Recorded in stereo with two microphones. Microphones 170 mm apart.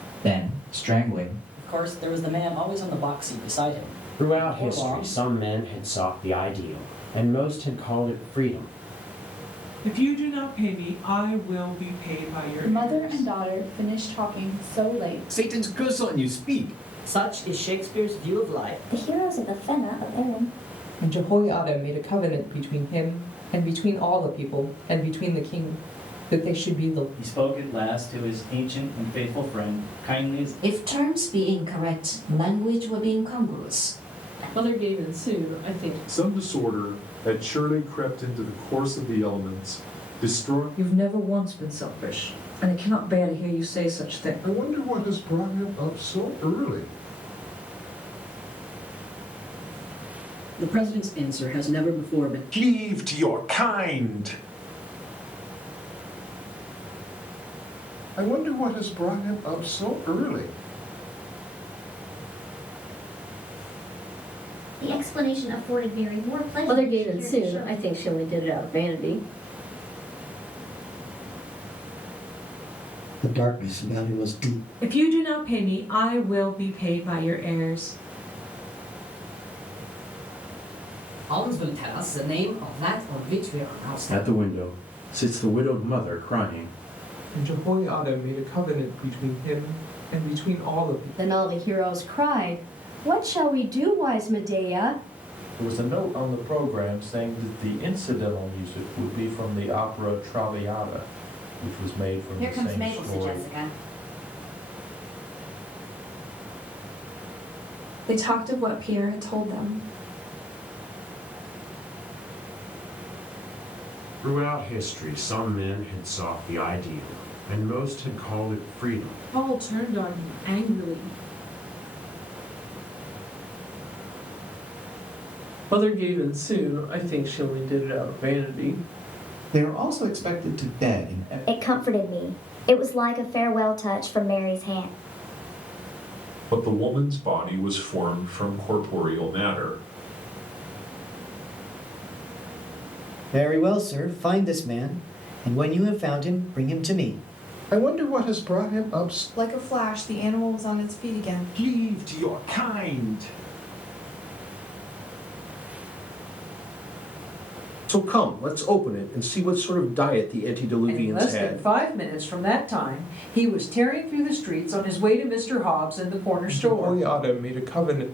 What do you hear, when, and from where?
0.2 s a man speaking: 40° right (ahead or behind), 1.7 m; by 1.4 s 50° right (ahead or behind), 2 m
1.6 s a man speaking: 30° right (ahead or behind), 1.9 m
4.2 s a man speaking: 35° left (ahead or behind), 1.2 m
9.8 s a woman speaking: 35° left (ahead or behind), 3 m
12.6 s a woman speaking: 25° right (ahead or behind), 1.6 m
15.3 s a man speaking: centre (ahead or behind), 2.5 m
17.1 s a man speaking: 40° right (ahead or behind), 1.6 m
18.9 s a woman speaking: 35° left (ahead or behind), 1.3 m
21.0 s a woman speaking: 40° left (ahead or behind), 1.5 m
27.2 s a man speaking: 10° left (ahead or behind), 1.9 m
30.6 s a woman speaking: 25° right (ahead or behind), 2 m
34.5 s a woman speaking: 40° right (ahead or behind), 1.9 m
36.1 s a man speaking: 15° left (ahead or behind), 3.5 m
40.8 s a woman speaking: 15° left (ahead or behind), 3.5 m
44.4 s a man speaking: 15° left (ahead or behind), 3.5 m
50.6 s a man speaking: 10° left (ahead or behind), 3.5 m
52.5 s a man speaking: 5° left (ahead or behind), 1.3 m
58.2 s a man speaking: 10° left (ahead or behind), 1.4 m
64.8 s a woman speaking: centre (ahead or behind), 2.5 m
66.7 s a woman speaking: 10° left (ahead or behind), 2.5 m
73.2 s a man speaking: 45° left (ahead or behind), 3 m
74.8 s a woman speaking: 10° left (ahead or behind), 1.6 m
81.3 s a man speaking: 30° right (ahead or behind), 1.9 m
84.1 s a man speaking: 45° left (ahead or behind), 3 m
87.3 s a woman speaking: 20° left (ahead or behind), 3 m
91.2 s a woman speaking: 20° right (ahead or behind), 1.5 m
95.6 s a man speaking: 25° right (ahead or behind), 1.5 m
102.4 s a woman speaking: 15° right (ahead or behind), 1.7 m
108.1 s a woman speaking: 25° right (ahead or behind), 1.3 m
114.2 s a man speaking: 5° right (ahead or behind), 2.5 m
119.3 s a woman speaking: 30° left (ahead or behind), 3 m
125.7 s a woman speaking: 15° right (ahead or behind), 1.5 m
129.5 s a man speaking: 40° right (ahead or behind), 1.5 m
131.5 s a woman speaking: 20° left (ahead or behind), 0.9 m
136.5 s a man speaking: 30° right (ahead or behind), 2 m
143.3 s a man speaking: centre (ahead or behind), 1.2 m
147.7 s a man speaking: 5° right (ahead or behind), 1.0 m
149.4 s a woman speaking: 25° left (ahead or behind), 1.0 m
151.6 s a man speaking: 30° left (ahead or behind), 3 m
157.9 s a man speaking: 10° left (ahead or behind), 1.0 m
160.9 s a woman speaking: 10° right (ahead or behind), 1.6 m
166.5 s a woman speaking: centre (ahead or behind), 1.0 m